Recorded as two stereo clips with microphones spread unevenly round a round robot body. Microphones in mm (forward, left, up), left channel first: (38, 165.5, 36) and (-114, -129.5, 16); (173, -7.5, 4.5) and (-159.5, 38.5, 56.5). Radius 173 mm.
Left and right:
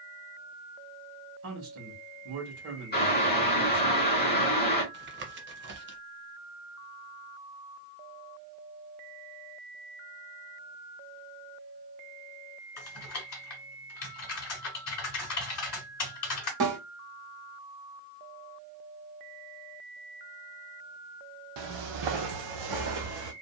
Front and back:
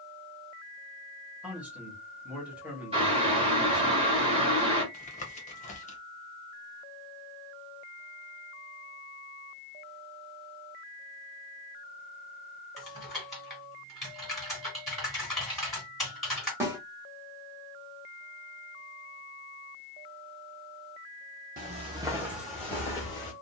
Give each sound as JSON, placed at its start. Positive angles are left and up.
{"t": 1.4, "sound": "a man speaking", "azimuth_deg": -95, "distance_m": 1.3}
{"t": 2.9, "sound": "boiling", "azimuth_deg": 100, "distance_m": 1.4}
{"t": 4.9, "sound": "tapping", "azimuth_deg": -65, "distance_m": 0.7}
{"t": 12.8, "sound": "typing on a keyboard", "azimuth_deg": 70, "distance_m": 1.7}
{"t": 16.6, "sound": "a snare drum", "azimuth_deg": -100, "distance_m": 1.5}
{"t": 21.6, "sound": "footsteps", "azimuth_deg": -125, "distance_m": 0.9}